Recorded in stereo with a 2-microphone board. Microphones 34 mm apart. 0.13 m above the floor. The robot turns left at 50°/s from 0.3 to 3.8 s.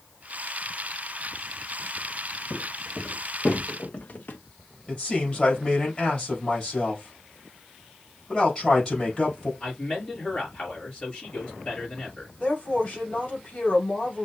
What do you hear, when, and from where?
2.5 s footsteps: 70° left (ahead or behind), 1.7 m; by 4.4 s 65° left (ahead or behind), 0.7 m
4.9 s a man speaking: 30° left (ahead or behind), 3.5 m
9.6 s a man speaking: 25° left (ahead or behind), 3 m
12.4 s a woman speaking: 40° left (ahead or behind), 4.5 m